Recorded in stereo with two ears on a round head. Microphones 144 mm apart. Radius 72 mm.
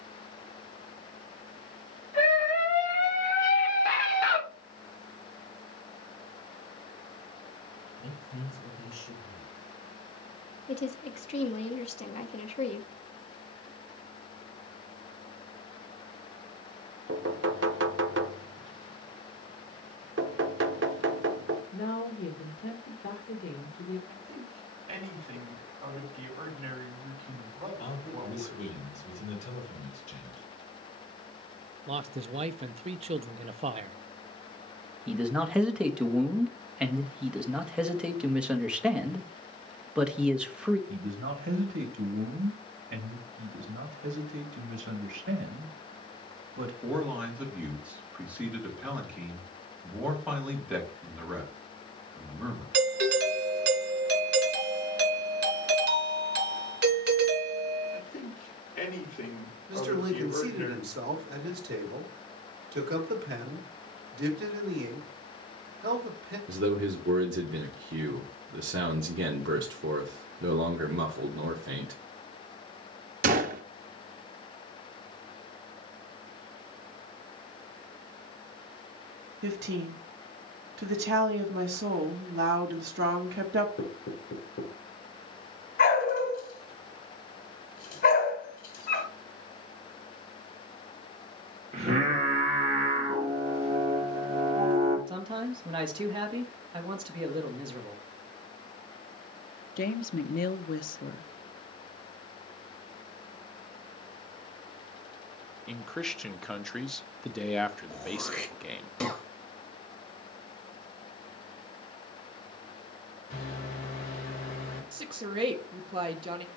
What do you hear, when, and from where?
2.1 s a scream: 40° left (ahead or behind), 4 m; by 4.4 s 65° left (ahead or behind), 2.5 m
8.0 s a man speaking: 80° left, 5 m
10.7 s a woman speaking: 40° left (ahead or behind), 1.0 m
17.1 s knocking: 75° right (ahead or behind), 0.8 m
21.7 s a woman speaking: 70° left (ahead or behind), 1.4 m
24.1 s a man speaking: 40° right (ahead or behind), 4 m
27.8 s a man speaking: 45° left (ahead or behind), 5.5 m
31.9 s a man speaking: 35° right (ahead or behind), 0.5 m
35.1 s a man speaking: 5° right (ahead or behind), 1.1 m
40.9 s a man speaking: 80° right, 2 m
46.8 s a man speaking: 10° right (ahead or behind), 3 m
52.7 s a doorbell: 65° right (ahead or behind), 2 m
57.9 s a man speaking: 50° left (ahead or behind), 4 m
59.7 s a man speaking: 65° right (ahead or behind), 2.5 m
66.5 s a man speaking: 75° right (ahead or behind), 1.2 m
73.2 s a gunshot: 50° right (ahead or behind), 0.9 m
79.4 s a woman speaking: 70° right (ahead or behind), 1.3 m
83.8 s knocking: 80° left, 4 m
85.8 s a dog barking: 55° left (ahead or behind), 2 m
91.7 s singing: 40° right (ahead or behind), 2.5 m
95.1 s a man speaking: 30° right (ahead or behind), 1.8 m
99.8 s a woman speaking: 50° left (ahead or behind), 0.6 m
105.7 s a man speaking: centre (ahead or behind), 0.6 m
107.9 s throat clearing: 5° left (ahead or behind), 1.4 m
113.3 s a microwave: 45° left (ahead or behind), 6 m
114.9 s a woman speaking: 30° right (ahead or behind), 1.2 m